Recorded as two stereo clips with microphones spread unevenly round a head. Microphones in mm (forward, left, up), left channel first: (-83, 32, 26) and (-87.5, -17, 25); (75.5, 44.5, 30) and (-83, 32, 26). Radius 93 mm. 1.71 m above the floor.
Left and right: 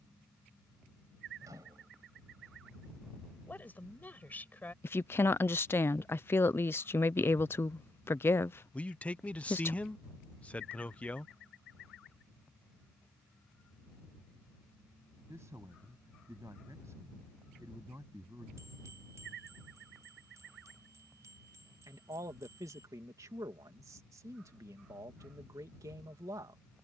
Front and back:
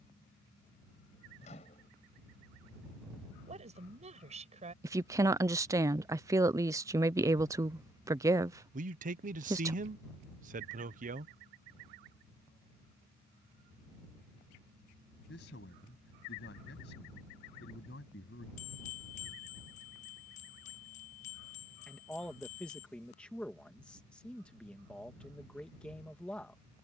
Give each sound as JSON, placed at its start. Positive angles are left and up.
{"t": 1.4, "sound": "a microwave", "azimuth_deg": -55}
{"t": 3.5, "sound": "a woman speaking", "azimuth_deg": 135}
{"t": 4.8, "sound": "a woman speaking", "azimuth_deg": 115}
{"t": 8.7, "sound": "a man speaking", "azimuth_deg": 145}
{"t": 15.3, "sound": "a man speaking", "azimuth_deg": -30}
{"t": 18.6, "sound": "a bell", "azimuth_deg": -45}
{"t": 21.9, "sound": "a man speaking", "azimuth_deg": -80}